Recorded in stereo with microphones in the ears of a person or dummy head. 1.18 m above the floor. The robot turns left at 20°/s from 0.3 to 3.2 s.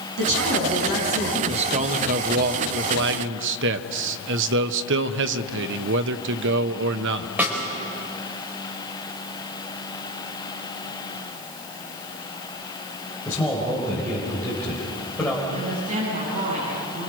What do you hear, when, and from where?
0.2 s a woman speaking: 80° right, 9 m
1.5 s a man speaking: 35° right, 1.1 m; by 7.3 s 65° right, 1.1 m
7.4 s a snare drum: 10° right (ahead or behind), 5 m
13.2 s a man speaking: 10° left (ahead or behind), 4.5 m
15.5 s a woman speaking: 40° right (ahead or behind), 10 m